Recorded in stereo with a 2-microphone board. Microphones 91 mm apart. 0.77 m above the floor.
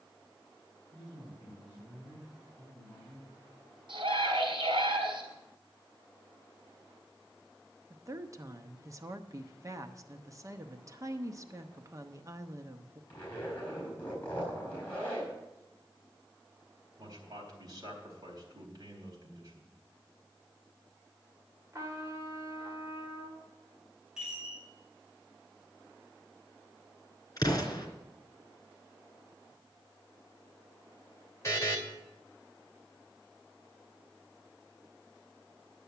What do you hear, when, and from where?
0.9 s a man speaking: 10° left (ahead or behind), 4.5 m; by 3.3 s 5° left (ahead or behind), 6 m
3.9 s a scream: 70° right (ahead or behind), 4 m
7.9 s a woman speaking: 35° right (ahead or behind), 0.8 m
13.1 s a zipper: 20° left (ahead or behind), 5 m
17.0 s a man speaking: 45° right (ahead or behind), 4 m
21.7 s a trumpet: 35° right (ahead or behind), 2.5 m
24.2 s a chime: 5° right (ahead or behind), 5 m
27.4 s an explosion: 40° left (ahead or behind), 3 m
31.4 s a buzzer: 35° left (ahead or behind), 2.5 m